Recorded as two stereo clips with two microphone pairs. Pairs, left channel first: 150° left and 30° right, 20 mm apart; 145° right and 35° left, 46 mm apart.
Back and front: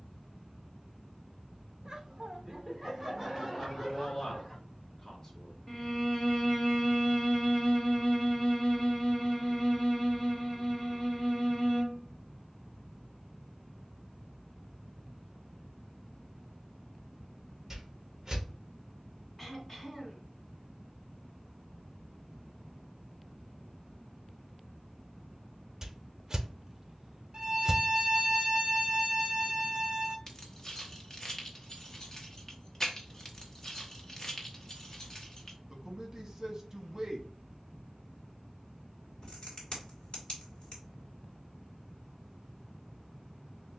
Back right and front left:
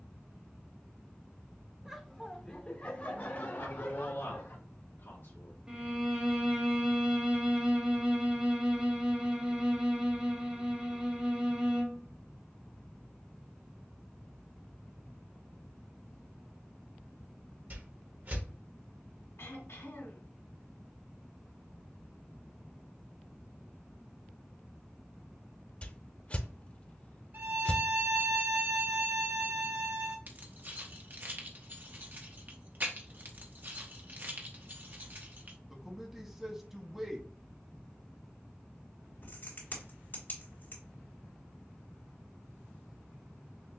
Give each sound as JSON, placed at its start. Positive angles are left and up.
{"t": 1.9, "sound": "laughter", "azimuth_deg": -35, "distance_m": 0.6}
{"t": 3.6, "sound": "a man speaking", "azimuth_deg": -165, "distance_m": 2.0}
{"t": 5.7, "sound": "a violin", "azimuth_deg": 100, "distance_m": 1.1}
{"t": 17.7, "sound": "a whoosh", "azimuth_deg": 20, "distance_m": 1.1}
{"t": 19.4, "sound": "throat clearing", "azimuth_deg": -145, "distance_m": 2.0}
{"t": 25.8, "sound": "a whoosh", "azimuth_deg": -95, "distance_m": 0.5}
{"t": 27.3, "sound": "a violin", "azimuth_deg": 0, "distance_m": 0.7}
{"t": 30.3, "sound": "keys jangling", "azimuth_deg": 80, "distance_m": 0.8}
{"t": 35.7, "sound": "a man speaking", "azimuth_deg": -45, "distance_m": 1.0}
{"t": 39.2, "sound": "a crack", "azimuth_deg": 175, "distance_m": 2.5}